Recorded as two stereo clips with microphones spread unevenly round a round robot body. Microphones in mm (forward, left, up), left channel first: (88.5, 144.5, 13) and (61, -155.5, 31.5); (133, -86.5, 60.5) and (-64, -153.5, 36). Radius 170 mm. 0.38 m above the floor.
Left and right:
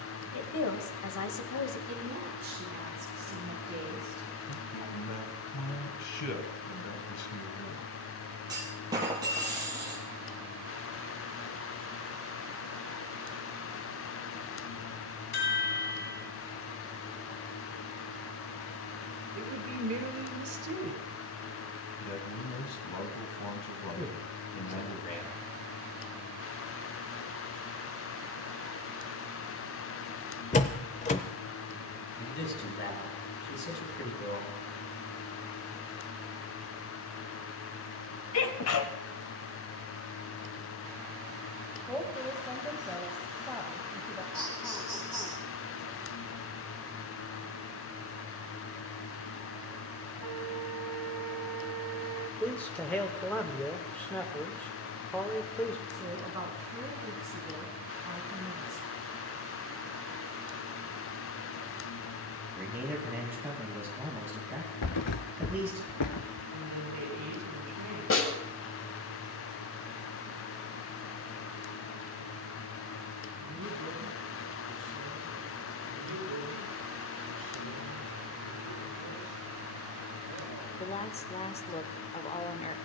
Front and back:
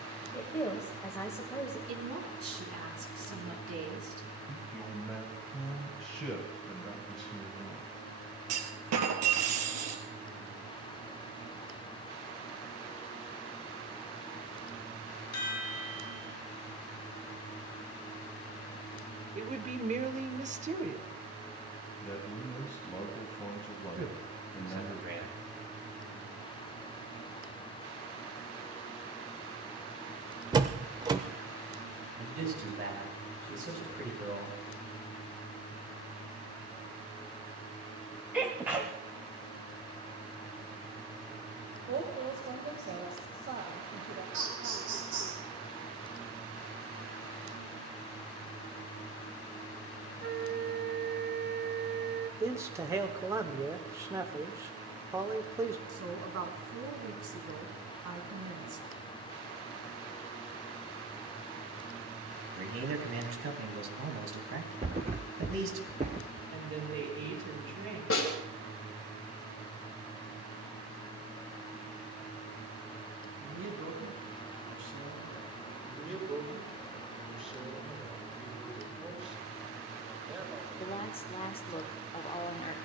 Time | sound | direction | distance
0.3 | a woman speaking | 100° left | 1.6 m
1.9 | a woman speaking | 160° right | 5.5 m
4.5 | a man speaking | 115° left | 2 m
8.5 | a clunk | 175° right | 1.8 m
15.3 | a chime | 35° left | 5.5 m
19.4 | a woman speaking | 130° right | 1.6 m
22.0 | a man speaking | 105° left | 2.5 m
24.0 | a man speaking | 150° left | 2.5 m
30.5 | a door slam | 140° left | 0.7 m
32.2 | a man speaking | 145° left | 3.5 m
38.3 | a sneeze | 120° left | 1.4 m
41.9 | a woman speaking | 170° left | 2 m
44.3 | laughter | 170° left | 2.5 m
50.2 | a flute | 120° right | 1.3 m
52.4 | a man speaking | 155° left | 1.2 m
55.9 | a woman speaking | 175° right | 3 m
62.5 | a man speaking | straight behind | 3 m
64.8 | a thud | 125° left | 0.8 m
66.5 | a woman speaking | 135° right | 8.5 m
68.1 | a snare drum | 45° left | 3 m
73.4 | a man speaking | 145° right | 4 m
75.8 | a man speaking | 95° right | 5.5 m
80.8 | a woman speaking | 60° left | 0.9 m